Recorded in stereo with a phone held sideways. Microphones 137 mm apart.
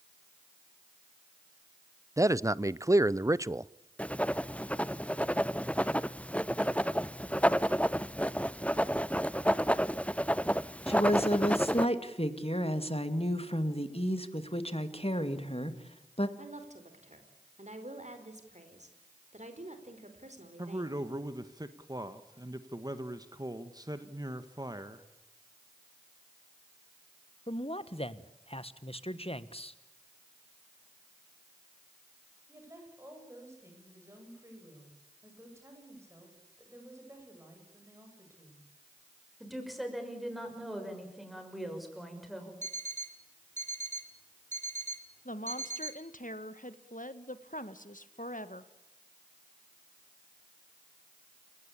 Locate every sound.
2.2 s a man speaking: 25° right (ahead or behind), 0.5 m
4.0 s writing: 10° left (ahead or behind), 0.7 m
10.9 s a woman speaking: 50° left (ahead or behind), 2.5 m
16.4 s a woman speaking: 60° right (ahead or behind), 4.5 m
20.6 s a man speaking: 30° right (ahead or behind), 1.4 m
27.5 s a man speaking: 45° left (ahead or behind), 1.4 m
32.5 s a woman speaking: 20° right (ahead or behind), 8.5 m
39.4 s a woman speaking: centre (ahead or behind), 6 m
42.6 s an alarm clock: 65° right (ahead or behind), 1.9 m
45.2 s a woman speaking: 80° left, 1.7 m